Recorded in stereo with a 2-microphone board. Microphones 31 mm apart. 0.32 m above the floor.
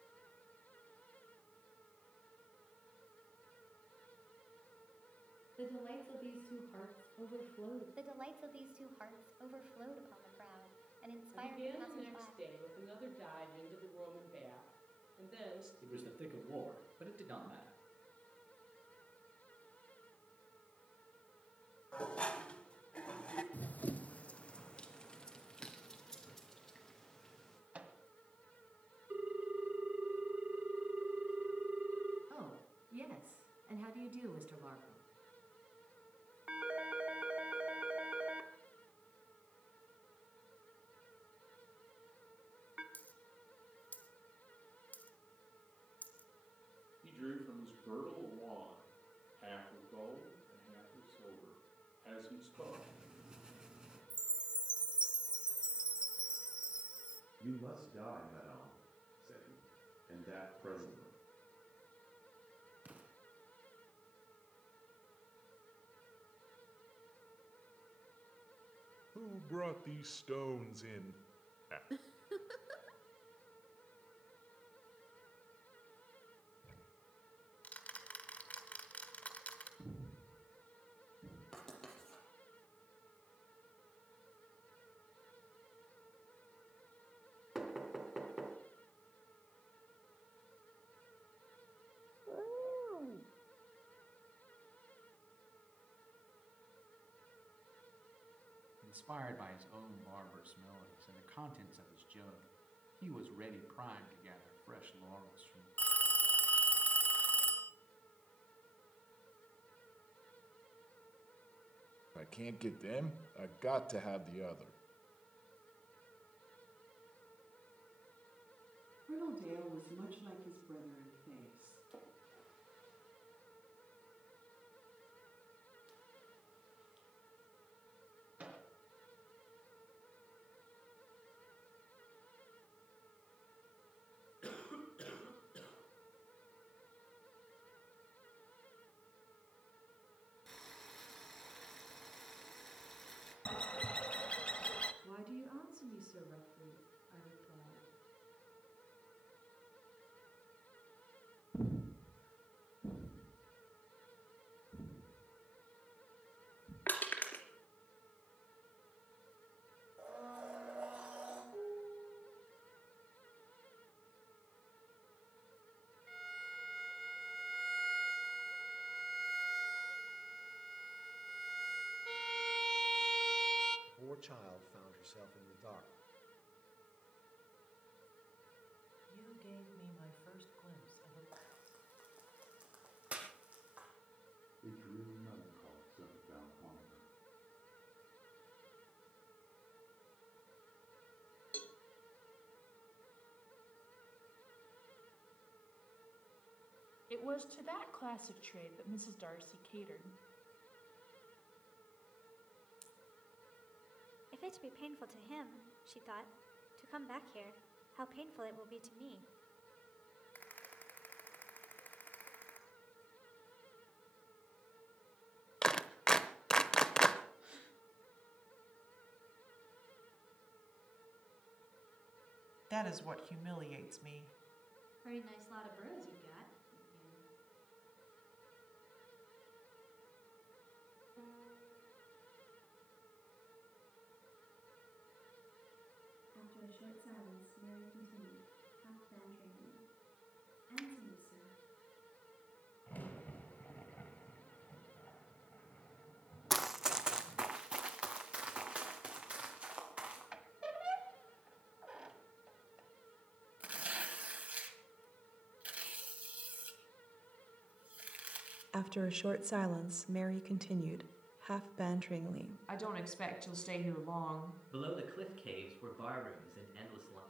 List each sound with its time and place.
5.6 s a woman speaking: 45° left (ahead or behind), 6.5 m
8.0 s a woman speaking: 40° right (ahead or behind), 2 m
11.3 s a woman speaking: 25° right (ahead or behind), 6 m
15.8 s a man speaking: 75° right (ahead or behind), 5 m
21.9 s dishes clattering: 35° left (ahead or behind), 1.5 m
23.5 s running footsteps: 65° left (ahead or behind), 0.7 m; by 27.6 s 10° left (ahead or behind), 3 m
27.7 s a microwave: 55° right (ahead or behind), 1.7 m
29.1 s a ringtone: 50° right (ahead or behind), 2.5 m
32.3 s a woman speaking: 70° right (ahead or behind), 3.5 m
36.5 s a phone ringing: 45° right (ahead or behind), 1.9 m
42.9 s a dropped coin: 65° left (ahead or behind), 1.5 m
47.0 s a man speaking: 15° right (ahead or behind), 8 m
52.5 s writing: 30° right (ahead or behind), 3 m
54.1 s a chime: 40° right (ahead or behind), 1.2 m
57.4 s a man speaking: 25° right (ahead or behind), 5 m
62.9 s an explosion: 60° right (ahead or behind), 2.5 m
69.2 s a man speaking: 5° left (ahead or behind), 0.8 m
71.9 s a giggle: centre (ahead or behind), 0.8 m
76.6 s ticking: 55° left (ahead or behind), 2.5 m
79.8 s breathing: 65° right (ahead or behind), 6 m
81.5 s writing: 10° left (ahead or behind), 6.5 m
87.5 s knocking: 10° right (ahead or behind), 3 m
92.3 s a cat meowing: 25° right (ahead or behind), 0.7 m
98.8 s a man speaking: 60° right (ahead or behind), 2 m
105.8 s a phone ringing: 65° left (ahead or behind), 1.3 m
112.2 s a man speaking: 25° left (ahead or behind), 0.9 m
119.1 s a woman speaking: 65° right (ahead or behind), 3.5 m
121.9 s a splash: 25° right (ahead or behind), 5 m
128.4 s a microwave: 60° right (ahead or behind), 4 m
134.4 s a cough: 30° left (ahead or behind), 5.5 m
140.5 s boiling: 5° left (ahead or behind), 3.5 m
143.4 s a bird: 40° left (ahead or behind), 1.0 m
145.0 s a woman speaking: 40° right (ahead or behind), 3.5 m
151.5 s breathing: 60° left (ahead or behind), 3 m
156.9 s crushing: 75° left (ahead or behind), 2.5 m
160.0 s a blender: 65° right (ahead or behind), 5.5 m
161.5 s dishes clattering: 70° right (ahead or behind), 8 m
166.1 s a violin: 5° right (ahead or behind), 1.4 m
172.1 s a violin: 15° left (ahead or behind), 1.1 m
173.9 s a man speaking: 25° right (ahead or behind), 1.3 m
179.1 s a woman speaking: 50° left (ahead or behind), 2 m
181.3 s frying: 50° right (ahead or behind), 4 m
184.6 s a man speaking: 75° right (ahead or behind), 5.5 m
191.5 s a cowbell: 60° left (ahead or behind), 0.6 m
197.1 s a woman speaking: 45° left (ahead or behind), 1.4 m
202.8 s a pop: 15° left (ahead or behind), 3.5 m
204.3 s a woman speaking: 20° right (ahead or behind), 0.9 m
210.3 s a rattle: 85° left, 2 m
215.6 s a clap: 20° left (ahead or behind), 0.9 m
217.4 s a gasp: 45° right (ahead or behind), 7 m
222.7 s a woman speaking: 20° right (ahead or behind), 1.9 m
225.0 s a woman speaking: 10° right (ahead or behind), 4 m
231.2 s a piano: 35° right (ahead or behind), 7 m
236.3 s a woman speaking: 55° left (ahead or behind), 5.5 m
240.8 s a finger snap: 30° right (ahead or behind), 1.0 m
242.9 s a crack: 65° left (ahead or behind), 2.5 m
246.5 s running footsteps: 5° left (ahead or behind), 0.7 m; by 250.2 s 45° right (ahead or behind), 4.5 m
250.3 s a squeak: 35° right (ahead or behind), 1.4 m
253.6 s tearing paper: 55° right (ahead or behind), 2.0 m
258.7 s a woman speaking: 25° right (ahead or behind), 0.9 m
262.7 s a woman speaking: 25° left (ahead or behind), 2 m
264.7 s a man speaking: 30° right (ahead or behind), 3.5 m